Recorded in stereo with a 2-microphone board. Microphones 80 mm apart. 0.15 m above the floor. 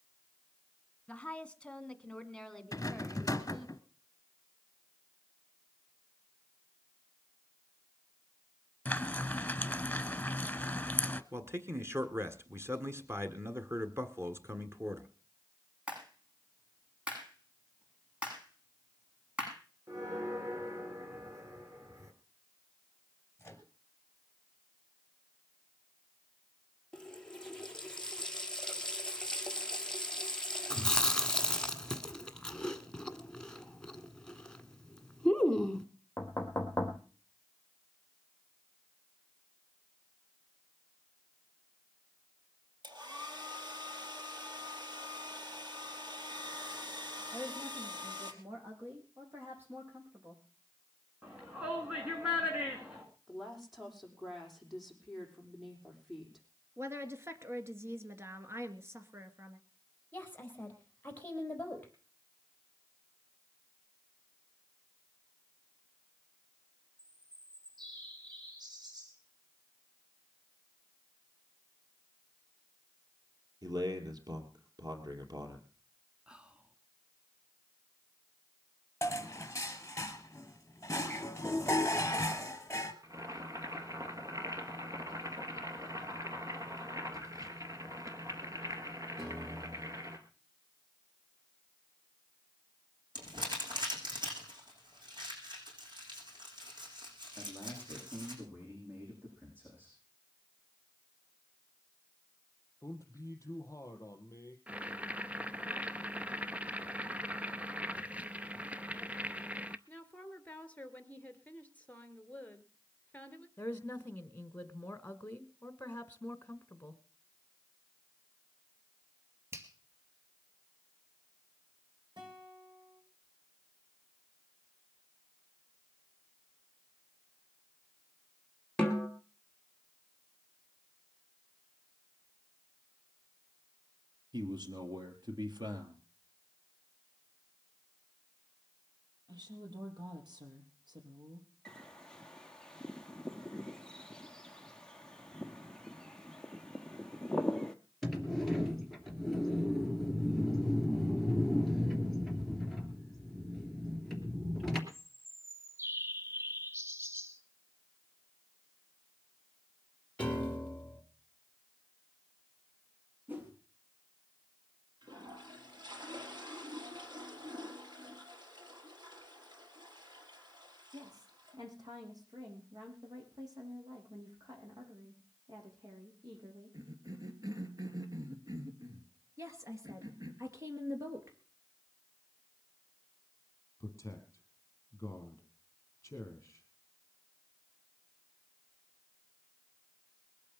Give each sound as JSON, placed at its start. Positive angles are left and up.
{"t": 1.1, "sound": "a woman speaking", "side_deg": 15, "distance_m": 1.3}
{"t": 2.7, "sound": "a rattle", "side_deg": 45, "distance_m": 1.2}
{"t": 8.8, "sound": "frying", "side_deg": 20, "distance_m": 0.8}
{"t": 11.3, "sound": "a man speaking", "side_deg": -35, "distance_m": 1.6}
{"t": 15.9, "sound": "a clap", "side_deg": -15, "distance_m": 8.0}
{"t": 19.9, "sound": "a bell", "side_deg": -45, "distance_m": 2.5}
{"t": 23.4, "sound": "a microwave", "side_deg": 30, "distance_m": 2.5}
{"t": 26.9, "sound": "a running tap", "side_deg": 10, "distance_m": 2.0}
{"t": 30.7, "sound": "chewing", "side_deg": 10, "distance_m": 1.5}
{"t": 36.2, "sound": "knocking", "side_deg": 20, "distance_m": 3.5}
{"t": 42.8, "sound": "a hair dryer", "side_deg": -70, "distance_m": 3.5}
{"t": 47.3, "sound": "a woman speaking", "side_deg": -30, "distance_m": 6.5}
{"t": 51.2, "sound": "a shout", "side_deg": -20, "distance_m": 9.0}
{"t": 53.3, "sound": "a woman speaking", "side_deg": 0, "distance_m": 6.0}
{"t": 56.8, "sound": "a woman speaking", "side_deg": -35, "distance_m": 2.0}
{"t": 60.1, "sound": "a woman speaking", "side_deg": 25, "distance_m": 4.0}
{"t": 67.0, "sound": "a bird", "side_deg": -60, "distance_m": 3.5}
{"t": 73.6, "sound": "a man speaking", "side_deg": -55, "distance_m": 3.0}
{"t": 76.3, "sound": "whispering", "side_deg": -10, "distance_m": 1.8}
{"t": 79.0, "sound": "dishes clattering", "side_deg": 35, "distance_m": 2.0}
{"t": 83.0, "sound": "boiling", "side_deg": -45, "distance_m": 2.5}
{"t": 89.2, "sound": "a piano", "side_deg": -40, "distance_m": 8.5}
{"t": 93.2, "sound": "crumpling", "side_deg": -70, "distance_m": 7.0}
{"t": 97.3, "sound": "a man speaking", "side_deg": -25, "distance_m": 9.0}
{"t": 102.8, "sound": "a man speaking", "side_deg": 40, "distance_m": 4.5}
{"t": 104.7, "sound": "boiling", "side_deg": -20, "distance_m": 0.6}
{"t": 109.9, "sound": "a woman speaking", "side_deg": 20, "distance_m": 2.0}
{"t": 113.6, "sound": "a woman speaking", "side_deg": 25, "distance_m": 1.2}
{"t": 119.5, "sound": "a finger snap", "side_deg": -35, "distance_m": 2.5}
{"t": 122.2, "sound": "a guitar", "side_deg": -70, "distance_m": 8.5}
{"t": 128.8, "sound": "a snare drum", "side_deg": 10, "distance_m": 2.5}
{"t": 134.3, "sound": "a man speaking", "side_deg": -65, "distance_m": 2.5}
{"t": 139.3, "sound": "a woman speaking", "side_deg": -60, "distance_m": 5.0}
{"t": 141.7, "sound": "a bird", "side_deg": 10, "distance_m": 1.1}
{"t": 148.0, "sound": "a sliding door", "side_deg": 0, "distance_m": 3.0}
{"t": 154.9, "sound": "a bird", "side_deg": -35, "distance_m": 1.1}
{"t": 160.2, "sound": "a piano", "side_deg": 15, "distance_m": 4.0}
{"t": 163.3, "sound": "a whoosh", "side_deg": -25, "distance_m": 3.5}
{"t": 165.0, "sound": "a toilet flushing", "side_deg": -65, "distance_m": 4.5}
{"t": 170.9, "sound": "a woman speaking", "side_deg": -50, "distance_m": 7.5}
{"t": 176.7, "sound": "a cough", "side_deg": -50, "distance_m": 3.0}
{"t": 179.4, "sound": "a woman speaking", "side_deg": -40, "distance_m": 3.5}
{"t": 183.8, "sound": "a man speaking", "side_deg": 35, "distance_m": 4.0}